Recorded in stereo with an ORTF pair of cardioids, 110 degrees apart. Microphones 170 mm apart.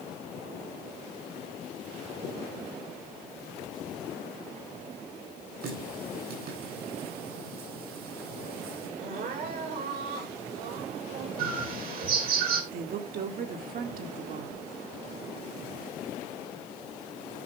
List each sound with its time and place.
5.6 s a running tap: 70° right, 8 m
9.0 s crying: 70° right, 4 m
11.4 s a bird: 55° right, 2.5 m
12.7 s a woman speaking: 60° right, 2.5 m